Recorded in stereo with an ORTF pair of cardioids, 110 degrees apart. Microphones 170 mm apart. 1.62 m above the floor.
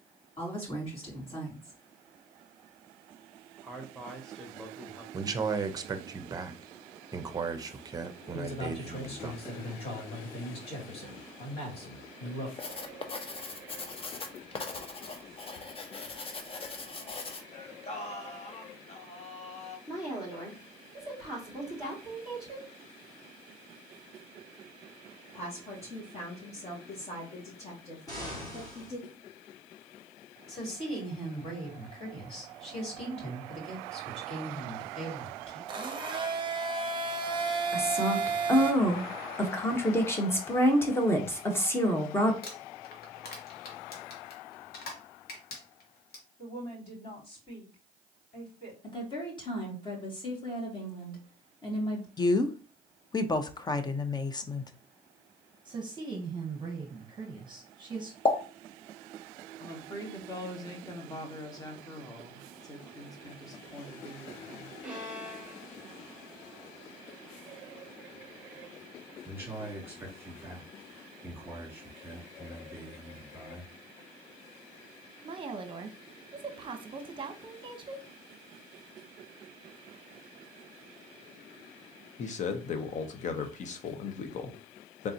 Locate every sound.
0.4 s a woman speaking: 35° left, 3.5 m
3.6 s a man speaking: 5° left, 1.8 m
5.1 s a man speaking: 25° right, 0.7 m
8.3 s a man speaking: 70° left, 2.5 m
12.6 s writing: 35° left, 0.7 m
17.5 s singing: 40° left, 1.0 m
19.9 s a woman speaking: 30° left, 3 m
25.3 s a woman speaking: 40° left, 1.9 m
28.1 s an explosion: 20° left, 1.9 m
30.5 s a woman speaking: 40° left, 3.5 m
35.7 s a blender: 30° right, 0.8 m
37.7 s a woman speaking: 15° left, 1.1 m
42.4 s crumpling: 70° left, 1.4 m
46.4 s a woman speaking: 45° left, 3.5 m
48.8 s a woman speaking: 30° left, 2 m
52.2 s a woman speaking: 25° left, 0.6 m
55.6 s a woman speaking: 30° right, 1.0 m
58.2 s a pop: 30° left, 0.8 m
59.6 s a woman speaking: 20° left, 1.5 m
64.8 s a violin: 5° right, 1.5 m
69.2 s a man speaking: 15° right, 2.5 m
75.2 s a woman speaking: 30° right, 1.0 m
82.2 s a man speaking: 45° left, 0.8 m